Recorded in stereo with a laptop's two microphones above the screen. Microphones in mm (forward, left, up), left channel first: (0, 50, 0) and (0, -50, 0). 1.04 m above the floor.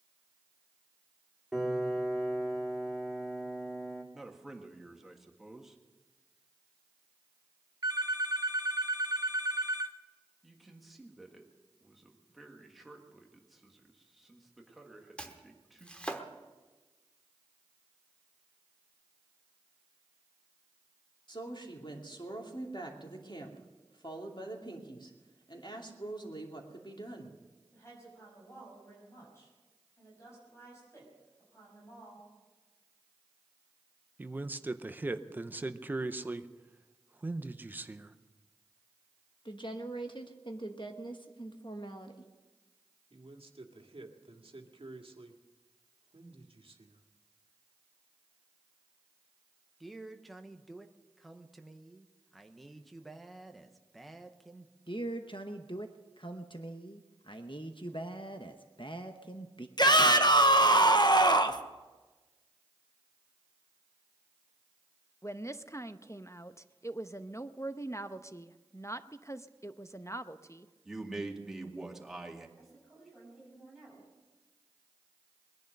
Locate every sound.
1.5 s a piano: centre (ahead or behind), 2.5 m
4.1 s a man speaking: 5° right (ahead or behind), 2.0 m
7.8 s a phone ringing: 40° right (ahead or behind), 1.5 m
10.4 s a man speaking: centre (ahead or behind), 1.5 m
15.2 s chopping: 10° left (ahead or behind), 1.0 m
21.3 s a woman speaking: 50° left (ahead or behind), 2.5 m
27.7 s a woman speaking: 25° left (ahead or behind), 6 m
34.2 s a man speaking: 20° right (ahead or behind), 0.6 m
39.5 s a woman speaking: 55° left (ahead or behind), 1.2 m
43.1 s a man speaking: 70° right (ahead or behind), 1.8 m
49.8 s a man speaking: centre (ahead or behind), 0.9 m
54.9 s a man speaking: 55° left (ahead or behind), 0.9 m
59.8 s a shout: 45° left (ahead or behind), 1.1 m
65.2 s a woman speaking: 30° left (ahead or behind), 0.8 m
70.8 s a man speaking: 5° right (ahead or behind), 2 m
72.6 s a woman speaking: centre (ahead or behind), 7 m